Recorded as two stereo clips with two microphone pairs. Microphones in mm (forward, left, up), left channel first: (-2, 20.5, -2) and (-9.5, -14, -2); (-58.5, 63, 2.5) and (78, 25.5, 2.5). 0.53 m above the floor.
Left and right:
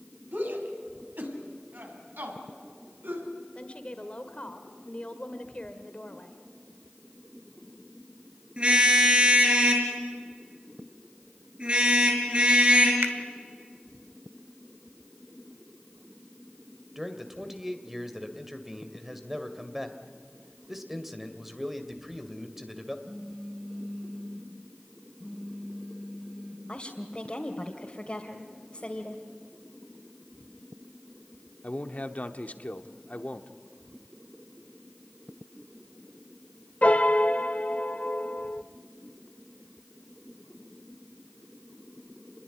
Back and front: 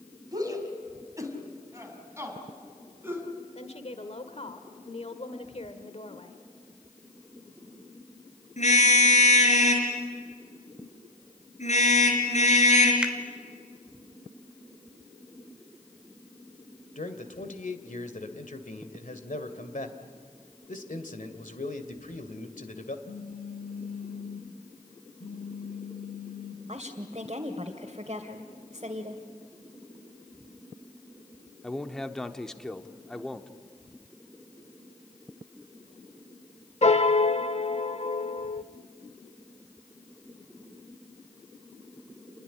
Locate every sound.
0.3 s a shout: 75° right, 4.5 m; by 3.3 s 90° right, 6.5 m
3.5 s a woman speaking: 130° left, 1.9 m
8.6 s a car horn: 160° right, 4.5 m
13.0 s a finger snap: 95° right, 1.4 m
16.9 s a man speaking: 175° left, 2.5 m
23.1 s a phone buzzing: 165° left, 6 m
26.7 s a woman speaking: 30° left, 2.5 m
31.6 s a man speaking: 80° left, 1.2 m
36.8 s a piano: 125° left, 0.9 m